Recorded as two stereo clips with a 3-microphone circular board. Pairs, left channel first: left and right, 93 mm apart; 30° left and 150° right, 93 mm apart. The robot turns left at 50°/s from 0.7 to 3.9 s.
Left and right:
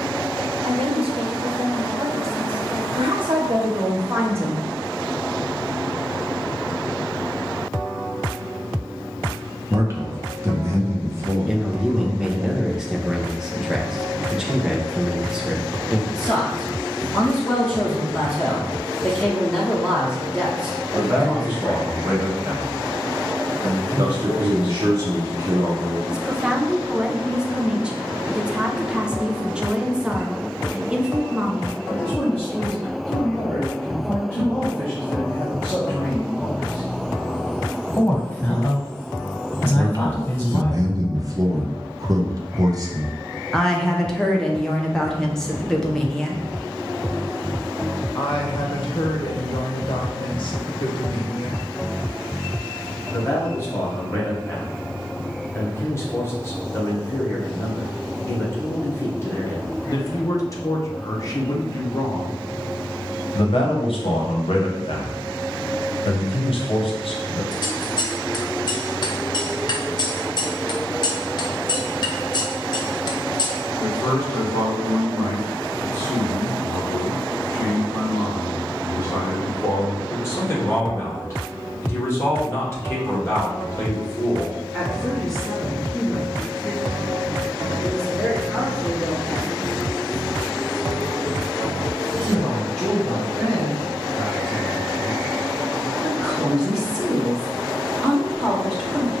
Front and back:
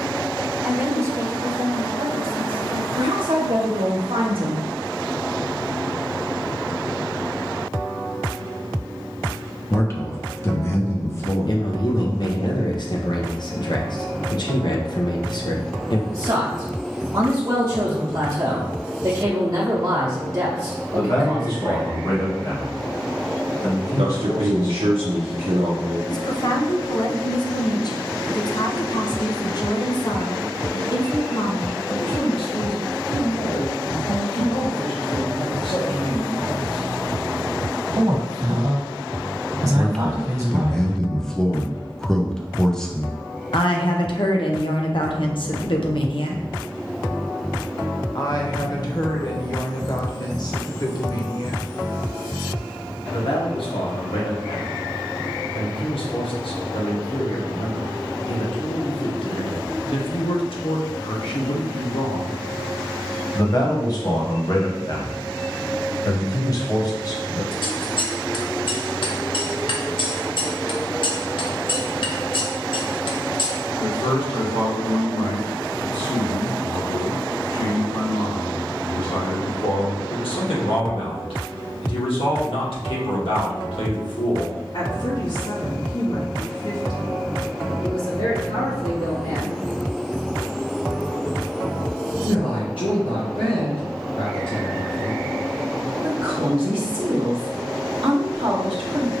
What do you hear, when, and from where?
0.6 s a woman speaking: 70° right, 0.7 m; by 2.9 s straight behind, 0.7 m
3.0 s a woman speaking: 105° right, 0.9 m; by 4.7 s 155° right, 0.9 m
9.7 s a man speaking: 30° right, 0.9 m
11.5 s a man speaking: 5° right, 0.8 m
16.1 s a man speaking: 160° left, 0.8 m
20.9 s a man speaking: 15° right, 1.8 m
24.0 s a man speaking: 135° right, 0.6 m
26.1 s a woman speaking: 10° right, 0.7 m
31.9 s a man speaking: 20° left, 1.4 m
38.0 s a woman speaking: 160° left, 1.2 m
39.7 s a man speaking: 50° right, 0.7 m
43.5 s a woman speaking: 5° left, 0.7 m
48.1 s a woman speaking: 70° left, 0.9 m
53.1 s a man speaking: 30° left, 1.3 m
59.9 s a man speaking: 40° left, 0.7 m
63.4 s a man speaking: 75° left, 1.0 m
67.5 s scissors: 55° left, 0.6 m
73.8 s a man speaking: 25° left, 1.8 m
80.1 s a man speaking: 30° left, 1.5 m
84.7 s a woman speaking: 5° left, 1.8 m
87.8 s a woman speaking: 5° left, 2.0 m
92.2 s a man speaking: 10° left, 1.1 m
96.0 s a woman speaking: 175° right, 0.9 m